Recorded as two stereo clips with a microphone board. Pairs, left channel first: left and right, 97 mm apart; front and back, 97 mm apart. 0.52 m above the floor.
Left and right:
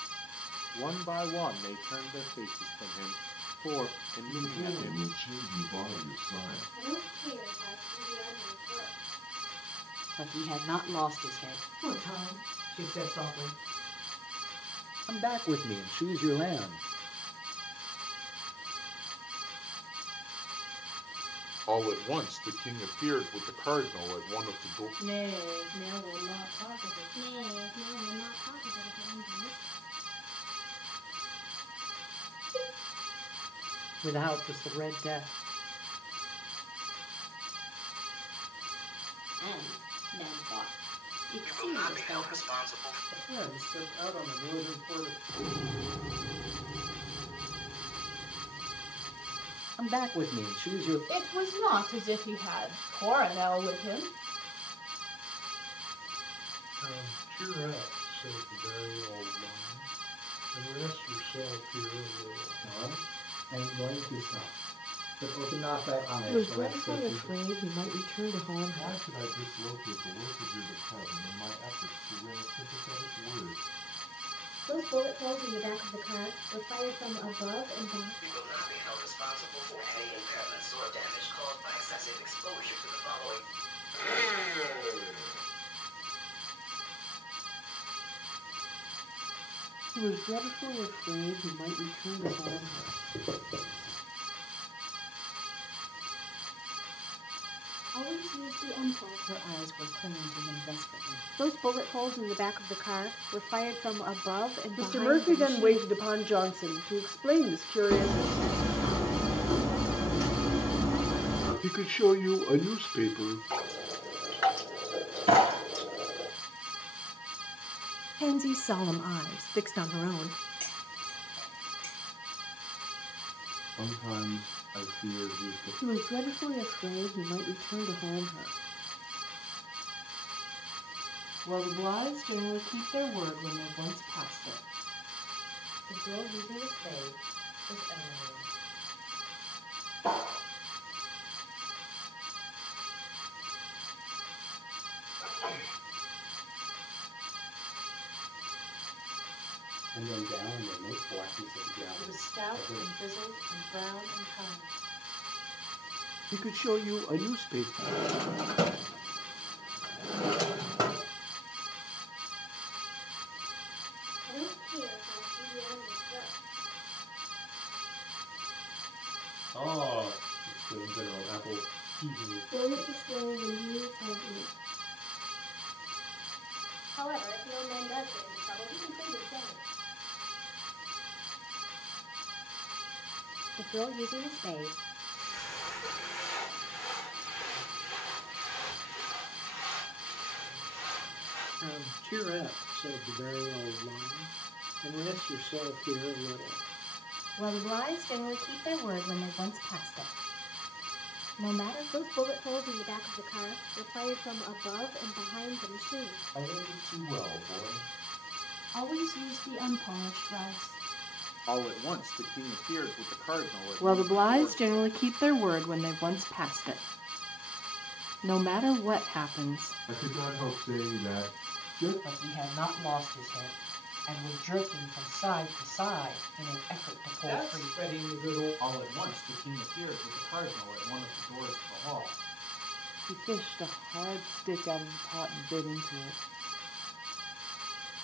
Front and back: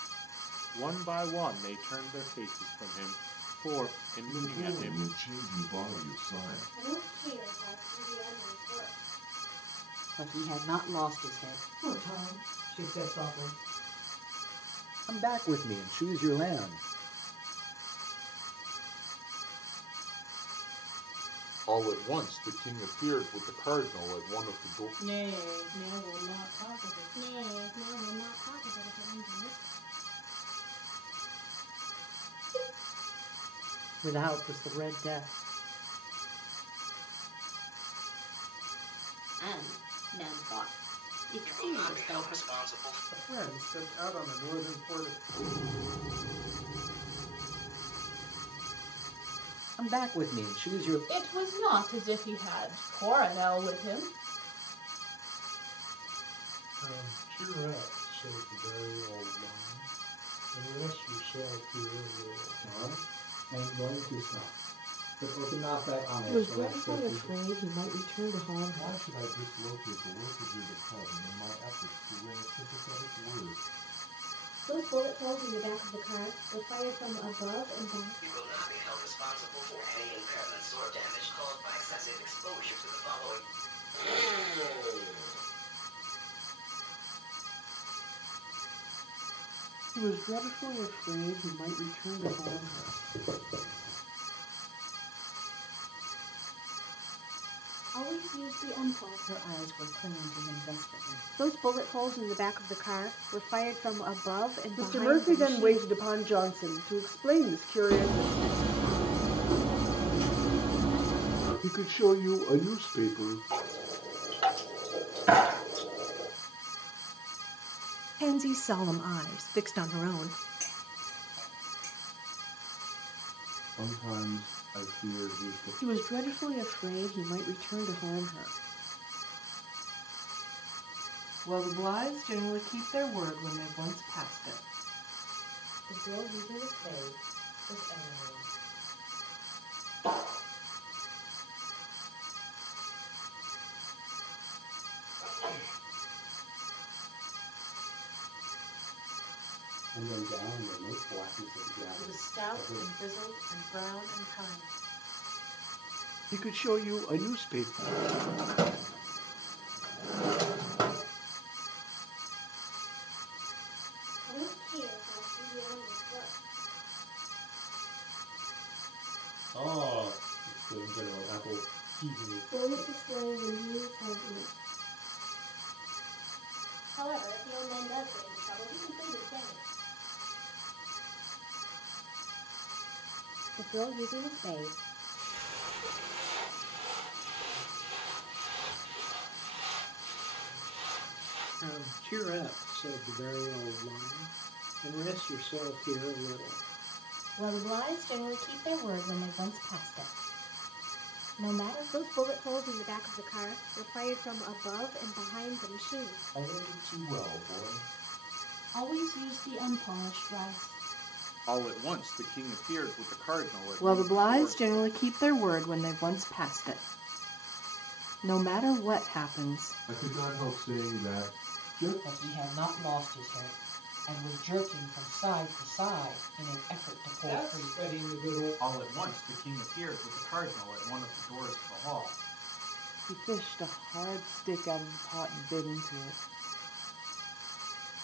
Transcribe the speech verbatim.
One by one they turned their faces from him, for, in looking at him, will change you by your side. But he had not lost his head. For a time, she said softly. Come back with me and choose your land. All at once the king appeared with the cardinal at one of the doors. Nay, now will not talk of it. Nay, now will not talk of it if it ends in this way. Without was the Red Death. And men thought it seemed as though responsible. The Flames stepped out on the northern portico. Come back with me and choose your... It was not as if he had Coronel with him. Um, cheer up, said the very old lion, and rest yourself here a little. John, I am going to stop, but open not thy eyes. He was dreadfully afraid he might return to harm her. Why should I dislocate the work of your department in my efforts to win a sympathetic word? Those bullet holes in the back of the car were fired from above and back. You will not be held responsible for any impairments or damage caused by excessive exposure to the following. He was dreadfully afraid he might return to harm her. Always use the unfold. Her eyes were clinging to him desperately. Those bullet holes in the back of the car were fired from above and behind. Mister Murphy then waited upon Johnson to explain this curious incident. He could show you a newspaper. Pansy's solemn eyes fixed on her own. Sometimes I fear he, he was dreadfully afraid he might return to harm her. Well, the Blythes generally keep their word when they've once passed it. The girl using the spade was Eleanor. And then down in the remote blackness of the ground. He was stout and grizzled and brown and kind. He could show you a newspaper. Ah, exclaimed General Apple eagerly. Going to stay when you find me. However, if the old man does get into trouble, he can plead his damage. The girl using the spade. Um, cheer up, said the very old lion, and rest yourself here a little. Well, the Blythes generally keep their word when they've once passed it. No matter, those bullet holes in the back of the car were fired from above and behind the machine. I ended too well, boy. Always use the unpolished rice. All at once the king appeared with the cardinal at Well, the Blythes generally keep their word when they've once passed it. No matter what happens. I could not help saying that. But he had not lost his head, and was jerking from side to side in an effort to pull That's free. Spreading the good old... All at once the king appeared with the cardinal at one of the doors to the hall. He fished a hard stick out of the pot and bit into it.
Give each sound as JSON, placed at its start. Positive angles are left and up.
{"t": 0.7, "sound": "a man speaking", "azimuth_deg": 75, "distance_m": 0.8}
{"t": 4.3, "sound": "a man speaking", "azimuth_deg": -125, "distance_m": 4.0}
{"t": 6.8, "sound": "a woman speaking", "azimuth_deg": -165, "distance_m": 6.0}
{"t": 10.2, "sound": "a woman speaking", "azimuth_deg": 180, "distance_m": 0.9}
{"t": 11.8, "sound": "a man speaking", "azimuth_deg": -170, "distance_m": 4.0}
{"t": 15.1, "sound": "a man speaking", "azimuth_deg": -145, "distance_m": 0.8}
{"t": 21.7, "sound": "a man speaking", "azimuth_deg": -5, "distance_m": 1.0}
{"t": 25.0, "sound": "a woman speaking", "azimuth_deg": -160, "distance_m": 7.0}
{"t": 27.1, "sound": "a woman speaking", "azimuth_deg": -130, "distance_m": 5.5}
{"t": 32.5, "sound": "a cowbell", "azimuth_deg": -135, "distance_m": 5.0}
{"t": 34.0, "sound": "a man speaking", "azimuth_deg": 160, "distance_m": 0.8}
{"t": 39.4, "sound": "a woman speaking", "azimuth_deg": -100, "distance_m": 3.0}
{"t": 41.5, "sound": "a man speaking", "azimuth_deg": -160, "distance_m": 2.5}
{"t": 43.1, "sound": "a man speaking", "azimuth_deg": -110, "distance_m": 5.0}
{"t": 45.3, "sound": "an explosion", "azimuth_deg": 0, "distance_m": 0.9}
{"t": 49.8, "sound": "a man speaking", "azimuth_deg": -120, "distance_m": 1.3}
{"t": 51.1, "sound": "a woman speaking", "azimuth_deg": -140, "distance_m": 2.0}
{"t": 56.8, "sound": "a man speaking", "azimuth_deg": -170, "distance_m": 5.5}
{"t": 62.6, "sound": "a man speaking", "azimuth_deg": -155, "distance_m": 4.5}
{"t": 66.3, "sound": "a woman speaking", "azimuth_deg": -175, "distance_m": 1.2}
{"t": 68.7, "sound": "a man speaking", "azimuth_deg": 175, "distance_m": 3.0}
{"t": 74.7, "sound": "a woman speaking", "azimuth_deg": -150, "distance_m": 8.0}
{"t": 78.2, "sound": "a man speaking", "azimuth_deg": -150, "distance_m": 7.0}
{"t": 83.9, "sound": "a blender", "azimuth_deg": 165, "distance_m": 3.0}
{"t": 90.0, "sound": "a woman speaking", "azimuth_deg": 40, "distance_m": 1.0}
{"t": 92.2, "sound": "writing", "azimuth_deg": -165, "distance_m": 7.0}
{"t": 97.9, "sound": "a woman speaking", "azimuth_deg": -80, "distance_m": 1.8}
{"t": 99.3, "sound": "a woman speaking", "azimuth_deg": 10, "distance_m": 1.1}
{"t": 101.4, "sound": "a woman speaking", "azimuth_deg": -135, "distance_m": 0.7}
{"t": 104.8, "sound": "a woman speaking", "azimuth_deg": -150, "distance_m": 0.7}
{"t": 107.9, "sound": "hammering", "azimuth_deg": -155, "distance_m": 5.0}
{"t": 111.6, "sound": "a man speaking", "azimuth_deg": 15, "distance_m": 0.9}
{"t": 113.5, "sound": "dripping", "azimuth_deg": -155, "distance_m": 7.0}
{"t": 115.3, "sound": "a clap", "azimuth_deg": -110, "distance_m": 5.5}
{"t": 118.2, "sound": "a woman speaking", "azimuth_deg": 85, "distance_m": 0.7}
{"t": 120.6, "sound": "cutlery clinking", "azimuth_deg": -120, "distance_m": 4.0}
{"t": 123.8, "sound": "a man speaking", "azimuth_deg": -135, "distance_m": 3.0}
{"t": 125.8, "sound": "a woman speaking", "azimuth_deg": 95, "distance_m": 1.0}
{"t": 131.4, "sound": "a woman speaking", "azimuth_deg": -110, "distance_m": 3.0}
{"t": 135.9, "sound": "a woman speaking", "azimuth_deg": -155, "distance_m": 2.5}
{"t": 140.0, "sound": "a clap", "azimuth_deg": -160, "distance_m": 8.0}
{"t": 145.2, "sound": "a sneeze", "azimuth_deg": -175, "distance_m": 5.0}
{"t": 149.9, "sound": "a man speaking", "azimuth_deg": -155, "distance_m": 7.5}
{"t": 152.0, "sound": "a woman speaking", "azimuth_deg": -50, "distance_m": 1.8}
{"t": 156.3, "sound": "a man speaking", "azimuth_deg": -75, "distance_m": 0.9}
{"t": 157.8, "sound": "a drawer", "azimuth_deg": -140, "distance_m": 1.7}
{"t": 164.3, "sound": "a woman speaking", "azimuth_deg": -165, "distance_m": 6.0}
{"t": 169.5, "sound": "a man speaking", "azimuth_deg": 175, "distance_m": 5.5}
{"t": 172.5, "sound": "a woman speaking", "azimuth_deg": -130, "distance_m": 5.5}
{"t": 177.0, "sound": "a woman speaking", "azimuth_deg": 180, "distance_m": 2.5}
{"t": 183.6, "sound": "a woman speaking", "azimuth_deg": 180, "distance_m": 1.0}
{"t": 185.1, "sound": "footsteps", "azimuth_deg": 170, "distance_m": 2.0}
{"t": 191.6, "sound": "a man speaking", "azimuth_deg": -65, "distance_m": 1.2}
{"t": 197.4, "sound": "a woman speaking", "azimuth_deg": 155, "distance_m": 1.7}
{"t": 201.9, "sound": "a woman speaking", "azimuth_deg": 70, "distance_m": 1.1}
{"t": 206.3, "sound": "a man speaking", "azimuth_deg": -170, "distance_m": 3.0}
{"t": 208.7, "sound": "a woman speaking", "azimuth_deg": -150, "distance_m": 3.0}
{"t": 211.5, "sound": "a man speaking", "azimuth_deg": 95, "distance_m": 1.0}
{"t": 213.8, "sound": "a woman speaking", "azimuth_deg": -35, "distance_m": 0.8}
{"t": 219.9, "sound": "a man speaking", "azimuth_deg": -145, "distance_m": 3.5}
{"t": 222.0, "sound": "a woman speaking", "azimuth_deg": 170, "distance_m": 3.0}
{"t": 227.3, "sound": "a woman speaking", "azimuth_deg": -175, "distance_m": 4.0}
{"t": 228.6, "sound": "a man speaking", "azimuth_deg": -100, "distance_m": 4.5}
{"t": 233.1, "sound": "a woman speaking", "azimuth_deg": -45, "distance_m": 0.7}